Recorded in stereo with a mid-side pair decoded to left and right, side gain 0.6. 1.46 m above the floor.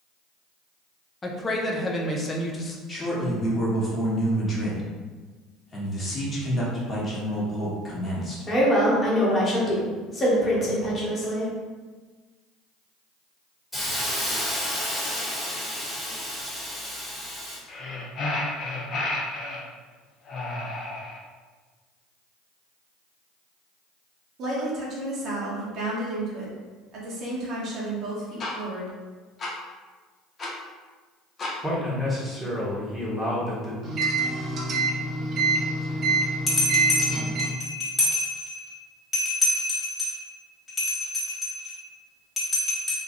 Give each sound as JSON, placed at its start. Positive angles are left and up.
{"t": 1.2, "sound": "a man speaking", "azimuth_deg": 20, "distance_m": 0.8}
{"t": 2.9, "sound": "a man speaking", "azimuth_deg": 25, "distance_m": 1.5}
{"t": 8.5, "sound": "a woman speaking", "azimuth_deg": 20, "distance_m": 1.6}
{"t": 13.7, "sound": "a hiss", "azimuth_deg": 5, "distance_m": 1.4}
{"t": 17.7, "sound": "breathing", "azimuth_deg": 45, "distance_m": 0.8}
{"t": 24.4, "sound": "a woman speaking", "azimuth_deg": -55, "distance_m": 1.1}
{"t": 28.4, "sound": "ticking", "azimuth_deg": 35, "distance_m": 0.8}
{"t": 31.6, "sound": "a man speaking", "azimuth_deg": 5, "distance_m": 1.2}
{"t": 33.8, "sound": "a microwave", "azimuth_deg": -45, "distance_m": 0.8}
{"t": 36.5, "sound": "a bell", "azimuth_deg": 15, "distance_m": 1.6}